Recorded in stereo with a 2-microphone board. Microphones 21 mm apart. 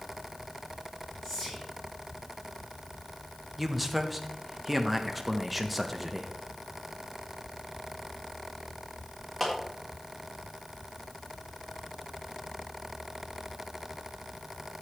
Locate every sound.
1.2 s whispering: 30° left (ahead or behind), 5.5 m
3.6 s a man speaking: 5° right (ahead or behind), 1.0 m
9.4 s a clap: 10° left (ahead or behind), 3.5 m